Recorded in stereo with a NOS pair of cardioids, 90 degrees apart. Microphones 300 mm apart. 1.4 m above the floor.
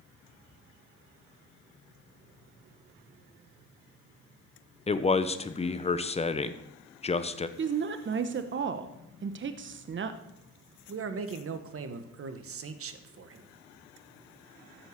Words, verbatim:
It was to be her setting, just to... He's not nice at all, and takes snuff. We are making no claim of early saintship for him.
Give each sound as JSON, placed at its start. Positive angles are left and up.
{"t": 4.9, "sound": "a man speaking", "azimuth_deg": 20, "distance_m": 0.9}
{"t": 7.6, "sound": "a woman speaking", "azimuth_deg": -40, "distance_m": 1.0}
{"t": 10.9, "sound": "a man speaking", "azimuth_deg": -50, "distance_m": 1.6}